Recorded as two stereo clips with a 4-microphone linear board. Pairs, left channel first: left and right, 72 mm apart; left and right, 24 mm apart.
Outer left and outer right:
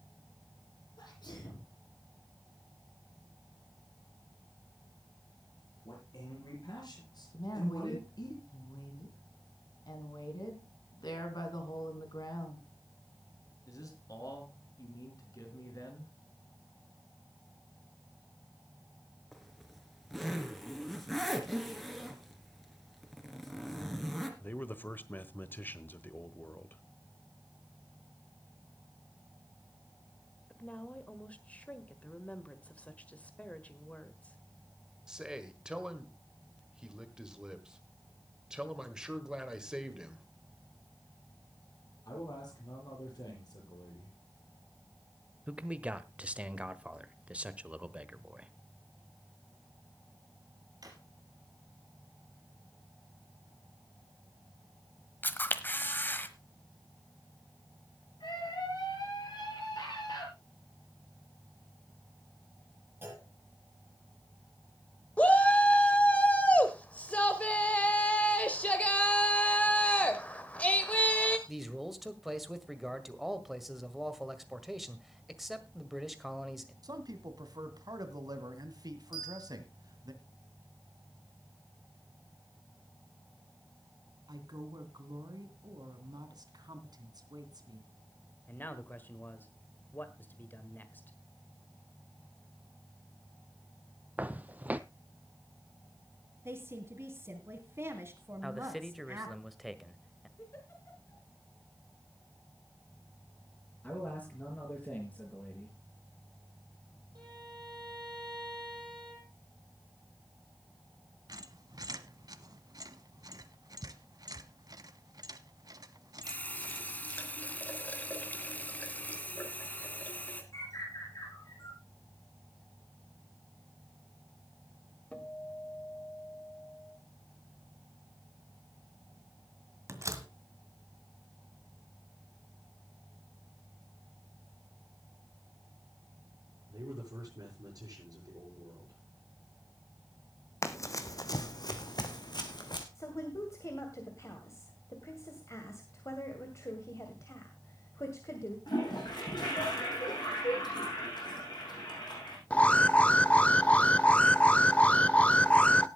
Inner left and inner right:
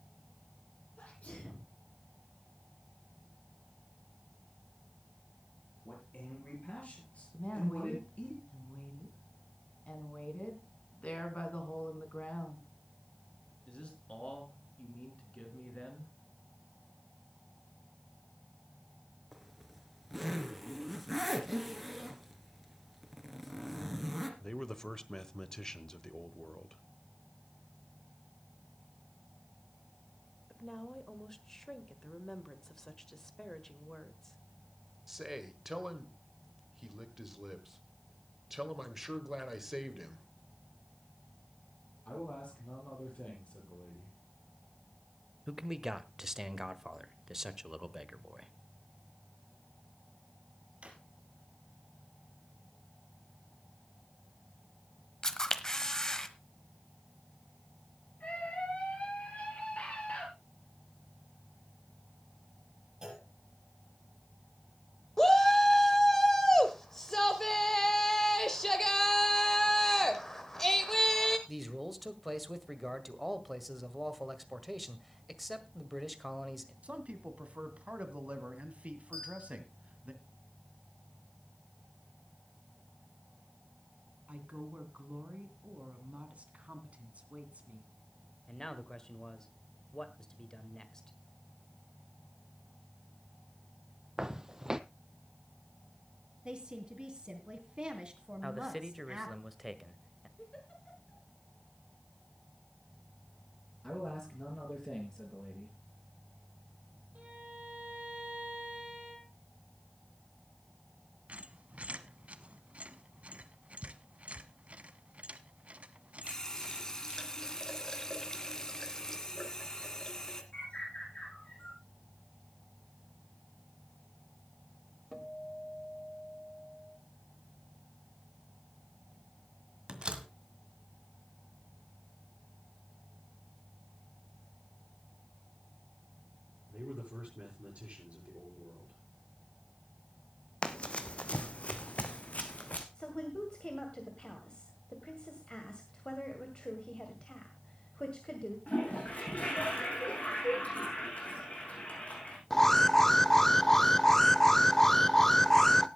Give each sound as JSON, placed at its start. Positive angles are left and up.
{"t": 1.0, "sound": "a sneeze", "side_deg": 80, "distance_m": 9.5}
{"t": 5.8, "sound": "a man speaking", "side_deg": 75, "distance_m": 6.5}
{"t": 7.3, "sound": "a woman speaking", "side_deg": 70, "distance_m": 4.0}
{"t": 13.7, "sound": "a man speaking", "side_deg": 55, "distance_m": 4.5}
{"t": 19.3, "sound": "a zipper", "side_deg": 0, "distance_m": 2.5}
{"t": 24.4, "sound": "a man speaking", "side_deg": 25, "distance_m": 1.1}
{"t": 30.5, "sound": "a woman speaking", "side_deg": 20, "distance_m": 1.4}
{"t": 35.1, "sound": "a man speaking", "side_deg": -10, "distance_m": 1.7}
{"t": 42.0, "sound": "a man speaking", "side_deg": 70, "distance_m": 9.5}
{"t": 45.5, "sound": "a man speaking", "side_deg": -15, "distance_m": 0.9}
{"t": 50.8, "sound": "a drawer", "side_deg": -60, "distance_m": 3.5}
{"t": 55.2, "sound": "a camera shutter", "side_deg": 25, "distance_m": 1.2}
{"t": 58.2, "sound": "a scream", "side_deg": 80, "distance_m": 7.5}
{"t": 63.0, "sound": "a clunk", "side_deg": -30, "distance_m": 7.0}
{"t": 65.2, "sound": "a shout", "side_deg": 20, "distance_m": 1.0}
{"t": 71.5, "sound": "a man speaking", "side_deg": 0, "distance_m": 1.8}
{"t": 76.8, "sound": "a man speaking", "side_deg": -65, "distance_m": 2.0}
{"t": 79.1, "sound": "a bell", "side_deg": 70, "distance_m": 5.0}
{"t": 84.3, "sound": "a woman speaking", "side_deg": -70, "distance_m": 2.5}
{"t": 88.5, "sound": "a man speaking", "side_deg": 25, "distance_m": 1.4}
{"t": 94.2, "sound": "footsteps", "side_deg": -25, "distance_m": 0.7}
{"t": 96.5, "sound": "a woman speaking", "side_deg": -35, "distance_m": 2.5}
{"t": 98.4, "sound": "a man speaking", "side_deg": 0, "distance_m": 1.2}
{"t": 100.4, "sound": "a giggle", "side_deg": 45, "distance_m": 4.5}
{"t": 103.8, "sound": "a man speaking", "side_deg": 20, "distance_m": 4.5}
{"t": 107.2, "sound": "a violin", "side_deg": -85, "distance_m": 6.5}
{"t": 111.3, "sound": "a squeak", "side_deg": -65, "distance_m": 0.9}
{"t": 116.2, "sound": "a running tap", "side_deg": 25, "distance_m": 2.0}
{"t": 120.5, "sound": "a bird", "side_deg": 55, "distance_m": 9.5}
{"t": 125.1, "sound": "a guitar", "side_deg": 15, "distance_m": 2.0}
{"t": 129.9, "sound": "a door slam", "side_deg": -45, "distance_m": 1.8}
{"t": 136.7, "sound": "a man speaking", "side_deg": -60, "distance_m": 7.0}
{"t": 140.6, "sound": "running footsteps", "side_deg": 45, "distance_m": 1.2}
{"t": 142.9, "sound": "a woman speaking", "side_deg": 45, "distance_m": 2.0}
{"t": 148.7, "sound": "a toilet flushing", "side_deg": 85, "distance_m": 7.5}
{"t": 152.5, "sound": "an alarm", "side_deg": 20, "distance_m": 0.8}